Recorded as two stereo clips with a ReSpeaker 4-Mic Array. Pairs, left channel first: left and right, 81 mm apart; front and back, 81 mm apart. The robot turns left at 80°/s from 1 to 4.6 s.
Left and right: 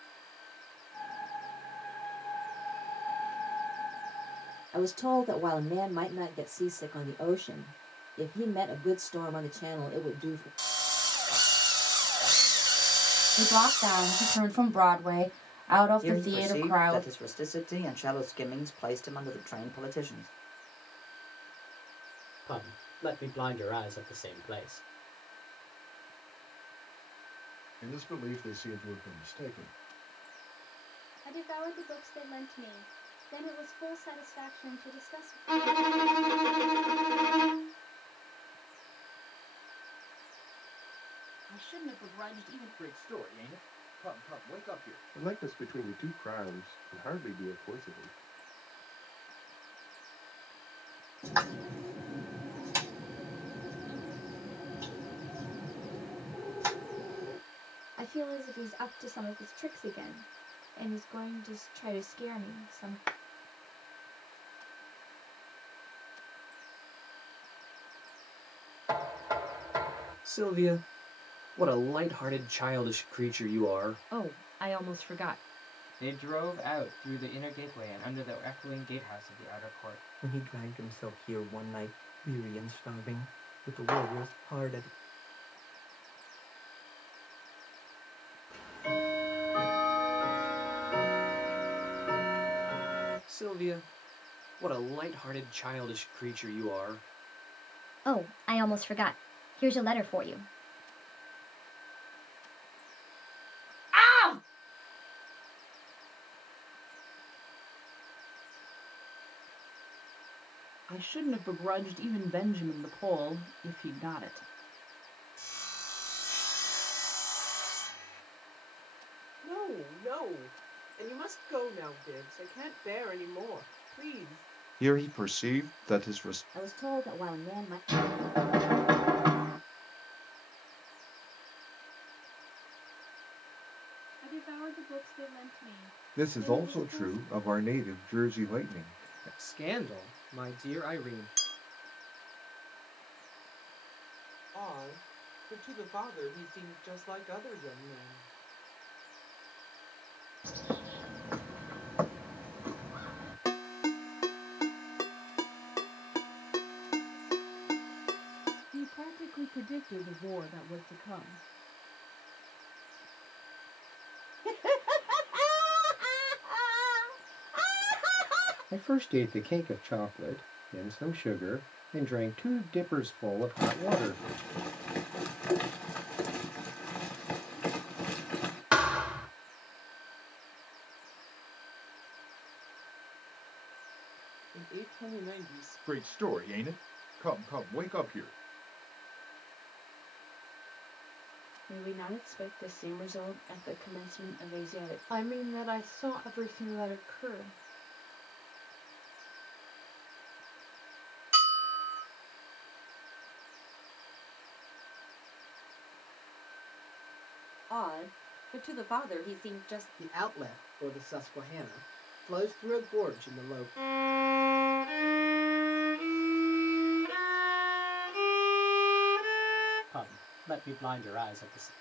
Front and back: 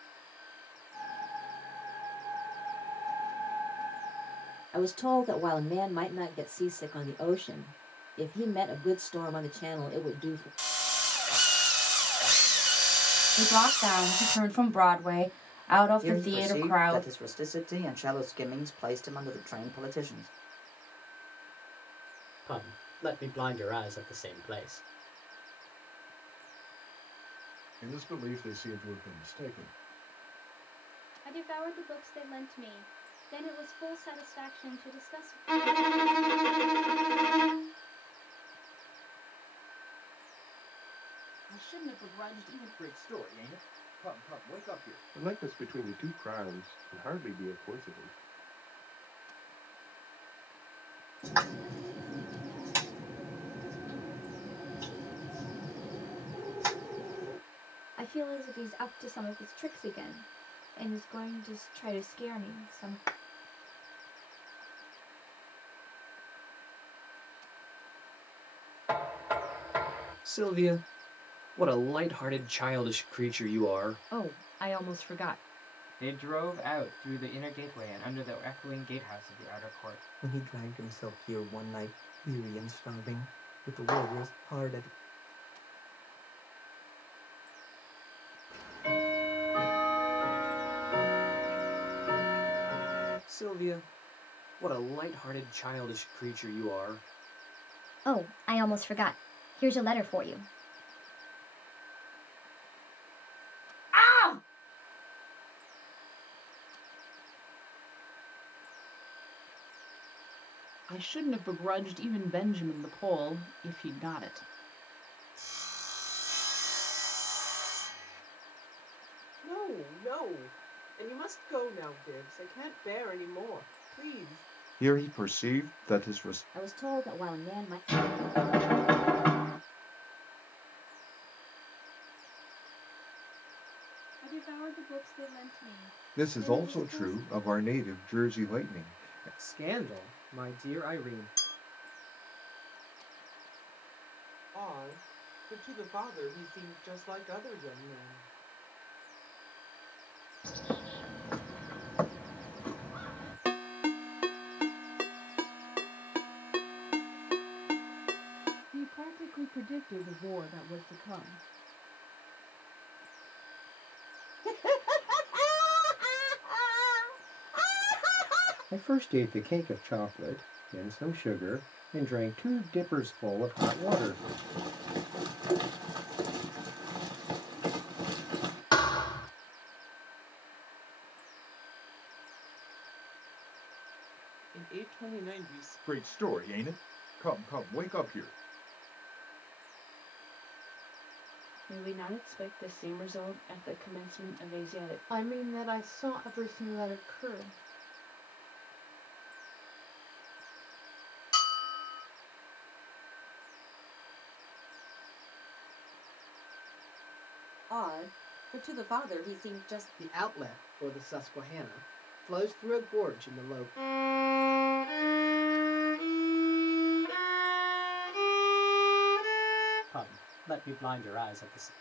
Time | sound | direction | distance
4.7 | a woman speaking | 70° right | 1.6 m
10.6 | a drill | 100° right | 1.5 m
13.4 | a woman speaking | 75° right | 1.5 m
16.0 | a man speaking | 140° left | 1.0 m
22.5 | a man speaking | 75° left | 1.1 m
27.8 | a man speaking | 140° left | 1.3 m
31.2 | a woman speaking | 70° left | 1.2 m
35.5 | a violin | 85° right | 1.4 m
41.5 | a woman speaking | 15° right | 1.2 m
42.8 | a man speaking | 10° right | 0.9 m
45.1 | a man speaking | 120° left | 0.9 m
51.2 | a pop | 135° right | 1.1 m
58.0 | a woman speaking | 70° right | 1.3 m
63.1 | a clap | 20° left | 0.7 m
68.9 | knocking | 120° right | 0.9 m
70.2 | a man speaking | 100° right | 0.8 m
74.1 | a woman speaking | 40° right | 0.5 m
76.0 | a man speaking | 75° left | 1.5 m
80.2 | a man speaking | 25° left | 0.9 m
83.9 | a gunshot | 25° right | 0.7 m
88.5 | ticking | 165° left | 1.2 m
93.3 | a man speaking | 15° right | 0.8 m
98.0 | a woman speaking | 30° left | 0.6 m
103.9 | a shout | 5° right | 0.6 m
110.9 | a woman speaking | 105° right | 0.7 m
115.4 | sawing | 135° left | 0.8 m
119.4 | a woman speaking | 40° right | 1.3 m
124.8 | a man speaking | straight ahead | 0.5 m
126.5 | a woman speaking | 110° right | 0.7 m
127.9 | knocking | 70° right | 1.4 m
134.2 | a woman speaking | 30° right | 1.8 m
136.2 | a man speaking | 60° right | 0.5 m
139.4 | a man speaking | straight behind | 0.7 m
141.4 | a bell | 5° right | 0.5 m
144.5 | a woman speaking | 140° left | 1.3 m
150.4 | a bird | 55° right | 0.7 m
153.4 | a ringtone | 125° left | 0.7 m
158.7 | a woman speaking | 155° left | 0.5 m
164.4 | laughter | 25° right | 0.7 m
168.7 | a man speaking | 155° right | 0.6 m
173.6 | a rattle | 165° left | 1.1 m
178.7 | a thud | 15° right | 0.6 m
184.5 | a woman speaking | 95° right | 0.9 m
185.9 | a man speaking | 35° right | 0.5 m
191.7 | a woman speaking | 55° left | 1.2 m
195.1 | a woman speaking | 140° right | 0.9 m
201.3 | a bell | 30° right | 1.0 m
207.7 | a woman speaking | 160° left | 1.0 m
210.0 | a man speaking | 105° right | 1.2 m
213.8 | a violin | 30° right | 1.7 m
219.9 | a man speaking | 35° right | 1.6 m